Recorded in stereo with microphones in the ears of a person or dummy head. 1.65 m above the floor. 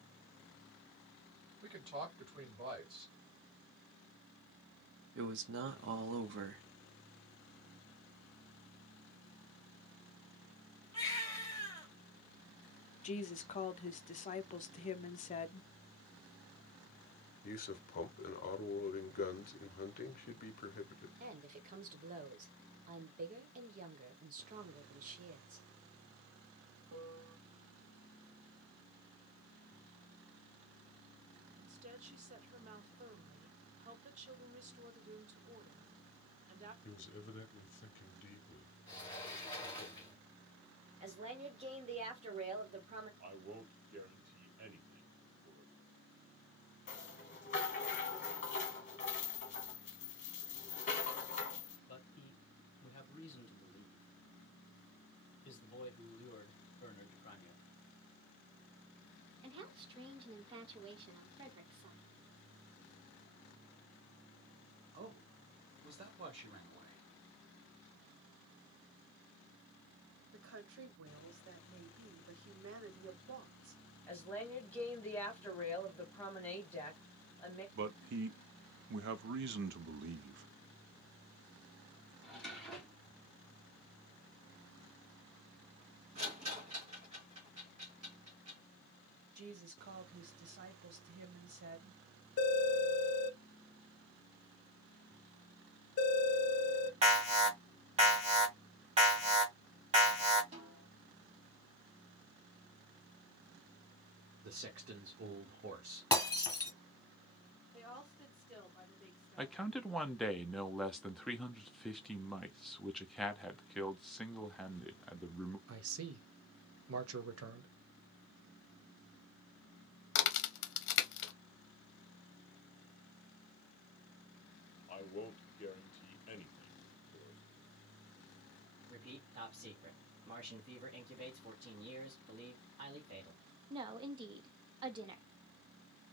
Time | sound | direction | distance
1.6 | a man speaking | 30° right (ahead or behind) | 2 m
5.2 | a man speaking | 60° right (ahead or behind) | 0.7 m
10.9 | a baby crying | 15° left (ahead or behind) | 2.5 m
13.0 | a woman speaking | 30° left (ahead or behind) | 0.5 m
17.4 | a man speaking | 40° left (ahead or behind) | 0.7 m
21.2 | a woman speaking | 45° right (ahead or behind) | 1.1 m
26.9 | a piano | 60° right (ahead or behind) | 0.8 m
31.6 | a woman speaking | 45° right (ahead or behind) | 1.1 m
36.8 | a man speaking | 35° left (ahead or behind) | 0.8 m
38.9 | a sliding door | 15° left (ahead or behind) | 2 m
41.0 | a woman speaking | 35° right (ahead or behind) | 1.4 m
43.2 | a man speaking | 55° right (ahead or behind) | 1.2 m
46.9 | a rattle | 35° left (ahead or behind) | 1.1 m
51.9 | a man speaking | 35° left (ahead or behind) | 1.0 m
59.4 | a woman speaking | 30° right (ahead or behind) | 1.1 m
64.9 | a man speaking | 35° right (ahead or behind) | 1.6 m
70.3 | a woman speaking | 75° right (ahead or behind) | 1.0 m
74.1 | a woman speaking | 5° left (ahead or behind) | 1.9 m
77.8 | a man speaking | 60° right (ahead or behind) | 0.5 m
82.2 | a drawer | centre (ahead or behind) | 1.5 m
86.2 | a rattle | 40° right (ahead or behind) | 1.8 m
89.3 | a woman speaking | 55° right (ahead or behind) | 1.3 m
92.4 | a phone ringing | 35° left (ahead or behind) | 0.8 m
97.0 | an alarm | 35° right (ahead or behind) | 1.4 m
100.5 | a snare drum | 35° right (ahead or behind) | 1.7 m
104.4 | a man speaking | 50° right (ahead or behind) | 1.0 m
106.1 | breaking glass | 10° left (ahead or behind) | 2.5 m
107.7 | a woman speaking | 5° right (ahead or behind) | 1.2 m
109.4 | a man speaking | centre (ahead or behind) | 0.5 m
115.7 | a man speaking | 85° right | 1.0 m
120.2 | a crack | 65° left (ahead or behind) | 0.7 m
124.9 | a man speaking | 35° left (ahead or behind) | 0.9 m
128.9 | a man speaking | 35° right (ahead or behind) | 1.9 m
133.7 | a woman speaking | 30° right (ahead or behind) | 0.8 m